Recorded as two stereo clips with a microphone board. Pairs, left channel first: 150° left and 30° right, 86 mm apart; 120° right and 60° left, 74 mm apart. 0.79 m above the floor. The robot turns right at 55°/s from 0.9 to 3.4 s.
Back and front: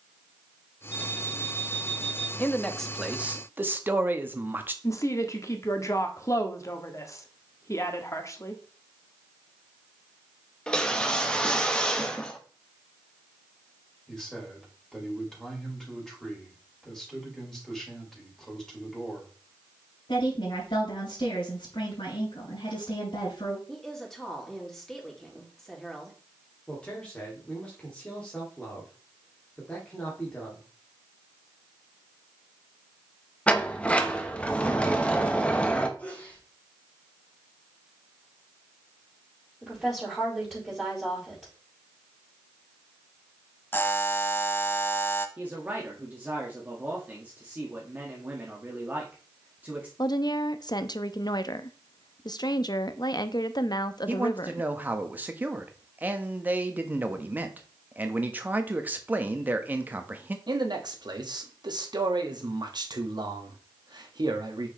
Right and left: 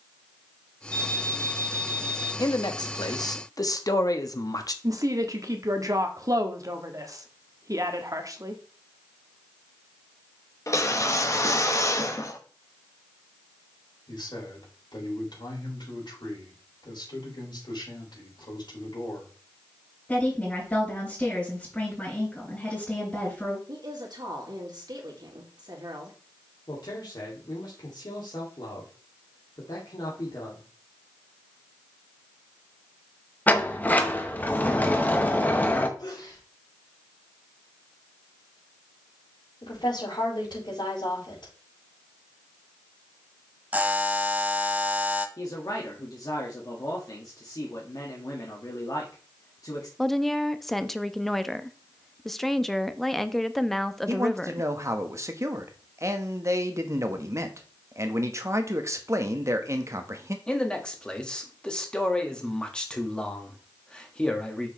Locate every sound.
0.9 s an alarm clock: 170° left, 2.5 m; by 2.3 s 115° right, 2.5 m
2.4 s a man speaking: 150° right, 0.9 m; by 4.7 s 95° right, 0.9 m
4.8 s a woman speaking: 100° left, 1.2 m
10.7 s a whoosh: 135° right, 1.0 m
14.1 s a man speaking: 125° right, 4.5 m
20.1 s a woman speaking: 165° left, 4 m
23.7 s a woman speaking: 65° left, 2.5 m
26.7 s a man speaking: 135° right, 2 m
33.5 s a sliding door: 155° right, 0.9 m
36.0 s a sneeze: 140° right, 3 m
39.6 s a woman speaking: 120° right, 4.5 m
43.7 s a buzzer: 110° left, 0.7 m
45.4 s a man speaking: 95° right, 1.6 m
50.0 s a woman speaking: 155° left, 0.6 m
54.1 s a man speaking: 30° left, 1.0 m
60.5 s a man speaking: 45° right, 1.4 m